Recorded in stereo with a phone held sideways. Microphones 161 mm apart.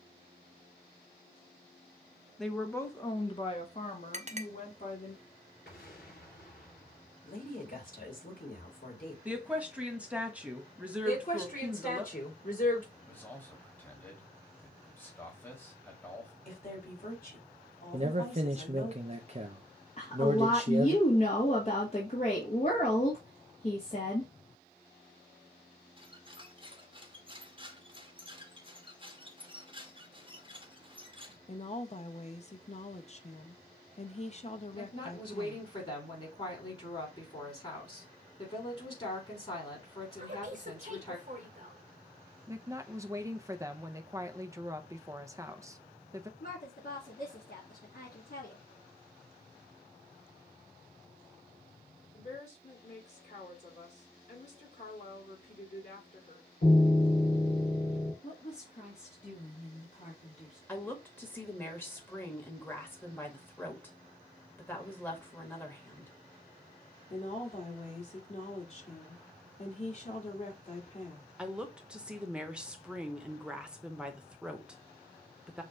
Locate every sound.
2.4 s a woman speaking: centre (ahead or behind), 0.8 m; by 5.1 s 55° left (ahead or behind), 1.7 m
4.1 s a clink: 45° right (ahead or behind), 0.6 m
5.7 s an explosion: 70° left (ahead or behind), 3 m
7.2 s a woman speaking: 55° left (ahead or behind), 2 m
9.2 s a woman speaking: 10° right (ahead or behind), 1.1 m
11.1 s a woman speaking: 50° left (ahead or behind), 3 m
13.0 s a man speaking: 10° left (ahead or behind), 1.6 m
16.4 s a woman speaking: 55° left (ahead or behind), 3.5 m
17.9 s a man speaking: 40° right (ahead or behind), 0.5 m
20.0 s a woman speaking: 40° left (ahead or behind), 1.4 m
26.0 s a squeak: 30° right (ahead or behind), 1.1 m
31.5 s a woman speaking: 40° left (ahead or behind), 0.8 m
34.7 s a woman speaking: 35° left (ahead or behind), 3 m
40.2 s a woman speaking: 50° right (ahead or behind), 1.3 m
42.5 s a woman speaking: 15° right (ahead or behind), 0.6 m
46.4 s a woman speaking: 65° left (ahead or behind), 2.5 m
52.1 s a woman speaking: 45° left (ahead or behind), 2.5 m
56.6 s a piano: 75° left (ahead or behind), 2 m
58.2 s a woman speaking: 40° left (ahead or behind), 1.6 m
60.7 s a woman speaking: 15° left (ahead or behind), 1.6 m
67.1 s a woman speaking: 40° left (ahead or behind), 2 m
71.4 s a woman speaking: 5° right (ahead or behind), 0.9 m